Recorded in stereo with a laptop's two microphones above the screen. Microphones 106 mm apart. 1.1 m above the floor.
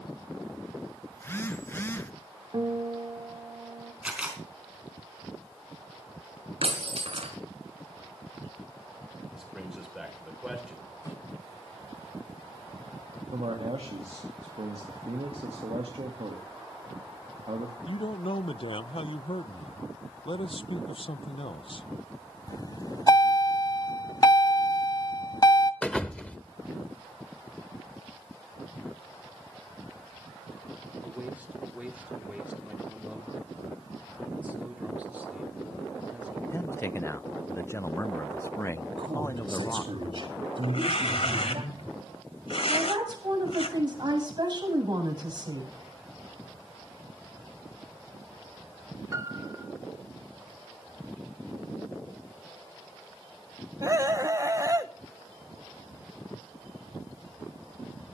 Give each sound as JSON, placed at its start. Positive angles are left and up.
{"t": 1.1, "sound": "a phone buzzing", "side_deg": 25, "distance_m": 0.8}
{"t": 2.5, "sound": "a guitar", "side_deg": -60, "distance_m": 1.5}
{"t": 4.0, "sound": "a camera shutter", "side_deg": -10, "distance_m": 4.0}
{"t": 6.6, "sound": "breaking glass", "side_deg": -70, "distance_m": 4.5}
{"t": 9.3, "sound": "a man speaking", "side_deg": -5, "distance_m": 4.0}
{"t": 11.0, "sound": "a microwave", "side_deg": 35, "distance_m": 9.0}
{"t": 13.3, "sound": "a man speaking", "side_deg": -70, "distance_m": 2.0}
{"t": 17.9, "sound": "a man speaking", "side_deg": 60, "distance_m": 0.5}
{"t": 22.5, "sound": "a bell", "side_deg": 40, "distance_m": 1.7}
{"t": 25.8, "sound": "a thud", "side_deg": 10, "distance_m": 0.8}
{"t": 31.0, "sound": "a man speaking", "side_deg": -15, "distance_m": 2.5}
{"t": 36.5, "sound": "a man speaking", "side_deg": 25, "distance_m": 0.5}
{"t": 39.0, "sound": "a man speaking", "side_deg": -55, "distance_m": 7.5}
{"t": 40.6, "sound": "tearing paper", "side_deg": 65, "distance_m": 2.0}
{"t": 42.7, "sound": "a woman speaking", "side_deg": -45, "distance_m": 7.0}
{"t": 49.1, "sound": "a piano", "side_deg": -35, "distance_m": 1.9}
{"t": 53.8, "sound": "a scream", "side_deg": -30, "distance_m": 0.9}